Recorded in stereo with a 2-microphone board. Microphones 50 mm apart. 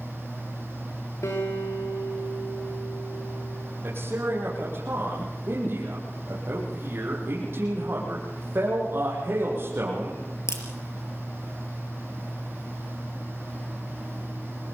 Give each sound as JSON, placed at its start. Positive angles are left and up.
{"t": 1.2, "sound": "a guitar", "side_deg": 80, "distance_m": 7.5}
{"t": 3.8, "sound": "a man speaking", "side_deg": -50, "distance_m": 7.5}
{"t": 10.5, "sound": "a crack", "side_deg": 70, "distance_m": 4.5}